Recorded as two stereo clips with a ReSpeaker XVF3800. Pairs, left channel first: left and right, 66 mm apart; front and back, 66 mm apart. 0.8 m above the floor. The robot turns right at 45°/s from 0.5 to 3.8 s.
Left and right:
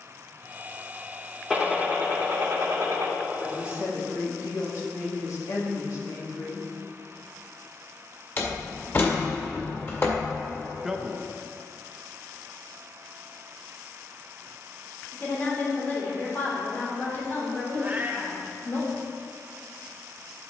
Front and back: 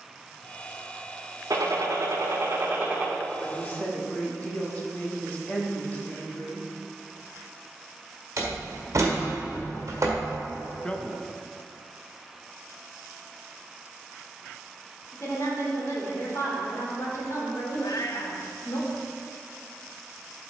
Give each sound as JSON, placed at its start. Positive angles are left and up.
{"t": 1.5, "sound": "a gunshot", "azimuth_deg": -175, "distance_m": 1.7}
{"t": 3.4, "sound": "a woman speaking", "azimuth_deg": 40, "distance_m": 1.7}
{"t": 8.4, "sound": "a door slam", "azimuth_deg": 145, "distance_m": 1.8}
{"t": 10.8, "sound": "a man speaking", "azimuth_deg": -20, "distance_m": 0.5}
{"t": 15.1, "sound": "a woman speaking", "azimuth_deg": 35, "distance_m": 2.5}
{"t": 17.8, "sound": "a cat meowing", "azimuth_deg": -25, "distance_m": 0.7}